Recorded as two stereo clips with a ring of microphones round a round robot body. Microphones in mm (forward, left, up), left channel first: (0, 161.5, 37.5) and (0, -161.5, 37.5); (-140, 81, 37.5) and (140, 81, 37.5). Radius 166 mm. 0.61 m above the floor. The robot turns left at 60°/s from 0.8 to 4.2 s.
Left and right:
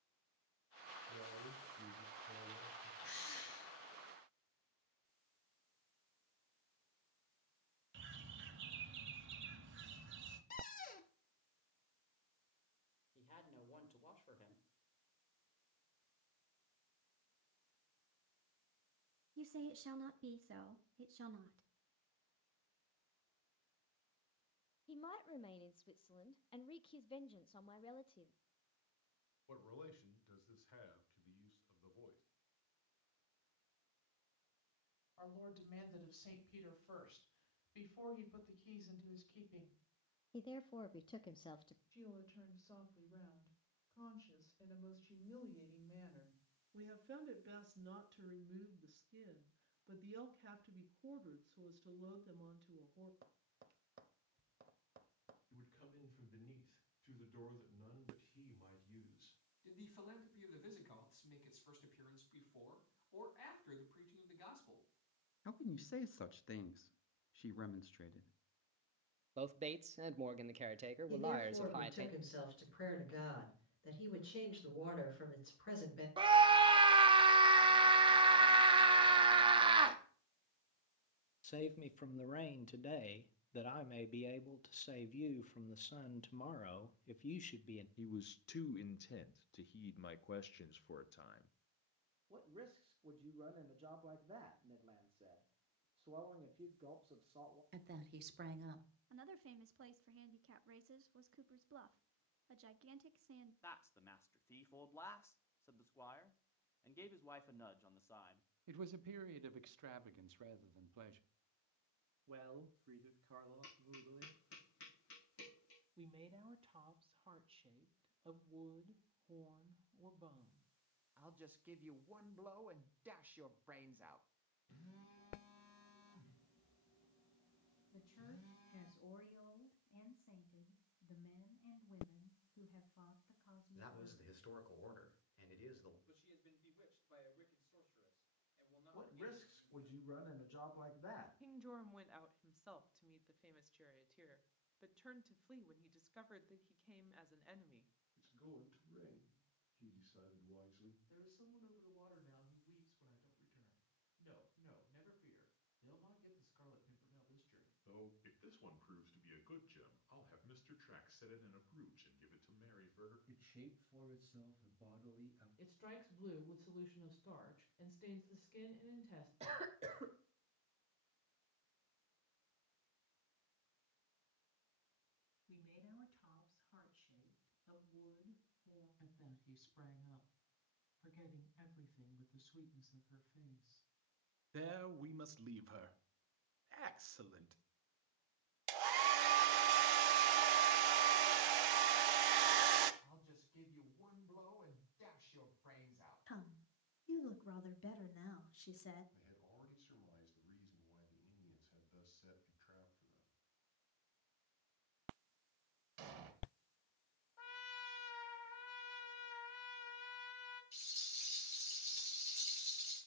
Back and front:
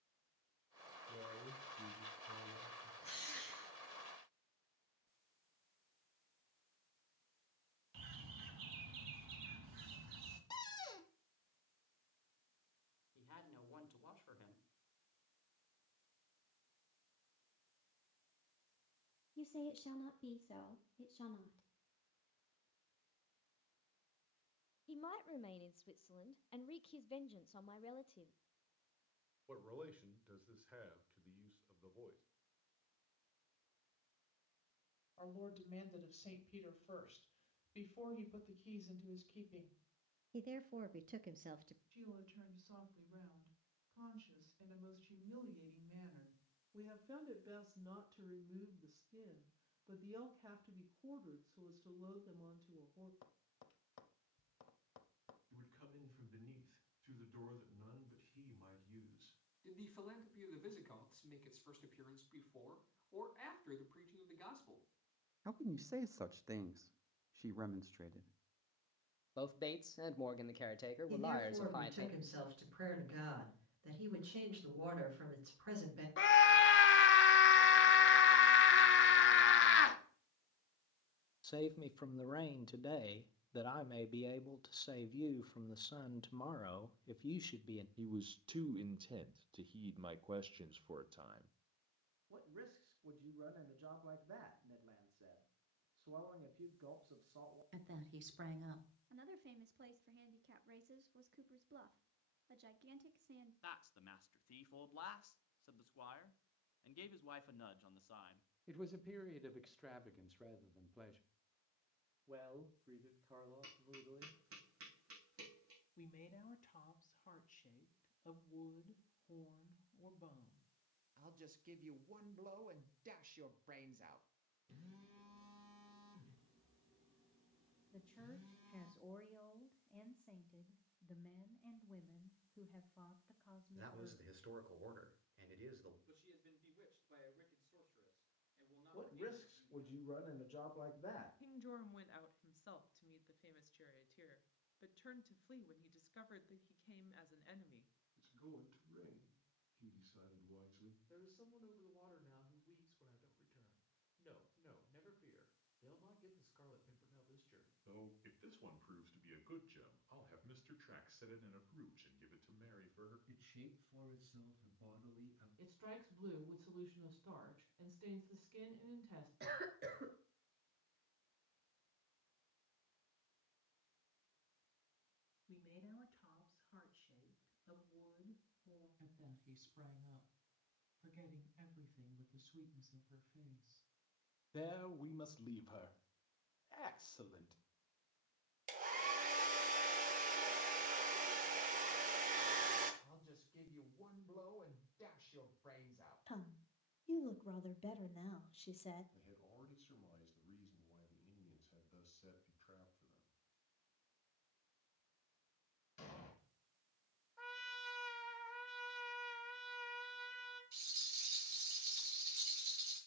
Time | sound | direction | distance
1.1 | a man speaking | 70° right | 2.5 m
3.0 | a drill | 115° left | 5 m
7.9 | a bird | 35° right | 1.2 m
10.5 | a cupboard door | 120° left | 1.0 m
13.2 | a woman speaking | 160° left | 1.9 m
19.4 | a woman speaking | 120° right | 0.8 m
24.9 | a woman speaking | 140° left | 0.5 m
29.5 | a man speaking | 85° left | 2 m
35.2 | a woman speaking | 115° left | 3 m
40.3 | a woman speaking | 30° left | 0.7 m
41.9 | a woman speaking | 10° left | 2.5 m
46.7 | a woman speaking | 70° right | 1.3 m
53.2 | tapping | 150° right | 0.7 m
55.5 | a man speaking | 25° left | 5.5 m
59.6 | a man speaking | 95° left | 4.5 m
65.5 | a man speaking | 75° left | 0.7 m
69.4 | a man speaking | 125° right | 0.6 m
71.1 | a woman speaking | 35° left | 7 m
76.2 | a scream | 160° right | 0.9 m
81.4 | a man speaking | 125° left | 0.6 m
88.0 | a man speaking | 60° left | 0.6 m
92.3 | a man speaking | 20° right | 1.3 m
97.7 | a woman speaking | 40° right | 1.2 m
99.1 | a woman speaking | 50° right | 0.9 m
103.6 | a man speaking | 170° left | 0.9 m
108.7 | a man speaking | 90° right | 0.9 m
112.3 | a man speaking | 80° right | 0.9 m
113.6 | tapping | 40° left | 6 m
116.0 | a woman speaking | 150° right | 1.1 m
121.2 | a man speaking | 10° right | 0.8 m
124.7 | a phone buzzing | 65° left | 6 m
127.9 | a woman speaking | 95° left | 1.2 m
133.8 | a man speaking | 45° left | 2 m
136.0 | a man speaking | 50° left | 7.5 m
138.9 | a man speaking | 115° left | 2.5 m
141.4 | a woman speaking | 175° right | 1.0 m
148.2 | a man speaking | 20° left | 6.5 m
151.1 | a woman speaking | 95° left | 3 m
157.8 | a man speaking | 45° left | 3 m
163.3 | a man speaking | 5° right | 3 m
165.6 | a woman speaking | 30° left | 1.9 m
169.4 | a cough | 30° right | 1.3 m
175.5 | a woman speaking | 135° left | 4.5 m
179.0 | a woman speaking | 60° left | 5 m
184.5 | a man speaking | 115° right | 0.9 m
188.7 | a hair dryer | 65° right | 0.8 m
193.0 | a man speaking | 100° left | 3.5 m
196.3 | a woman speaking | 120° left | 1.4 m
199.1 | a man speaking | 115° left | 3.5 m
206.0 | an explosion | 110° right | 1.7 m
207.4 | a trumpet | 90° left | 2.0 m
210.7 | a rattle | 20° left | 6 m